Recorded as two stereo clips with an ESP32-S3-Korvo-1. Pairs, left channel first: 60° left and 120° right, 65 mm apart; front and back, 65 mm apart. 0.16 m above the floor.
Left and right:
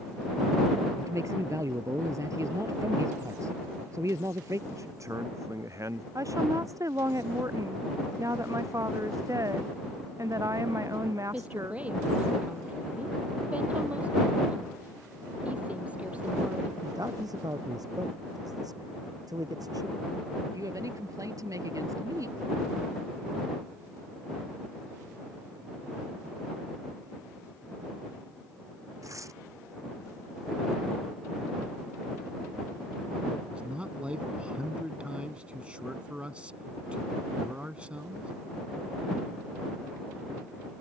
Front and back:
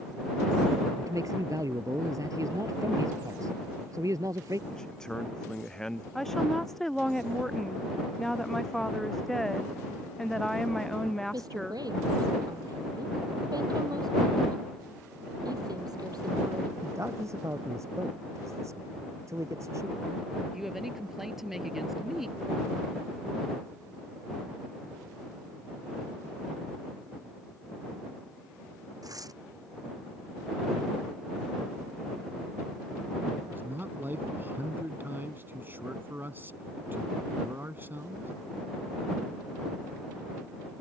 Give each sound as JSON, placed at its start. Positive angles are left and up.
{"t": 1.0, "sound": "a man speaking", "azimuth_deg": -155}
{"t": 4.7, "sound": "a man speaking", "azimuth_deg": -80}
{"t": 6.2, "sound": "a woman speaking", "azimuth_deg": -85}
{"t": 11.3, "sound": "a woman speaking", "azimuth_deg": 170}
{"t": 16.8, "sound": "a man speaking", "azimuth_deg": -140}
{"t": 20.5, "sound": "a woman speaking", "azimuth_deg": -95}
{"t": 29.0, "sound": "tearing paper", "azimuth_deg": -155}
{"t": 33.5, "sound": "a man speaking", "azimuth_deg": -175}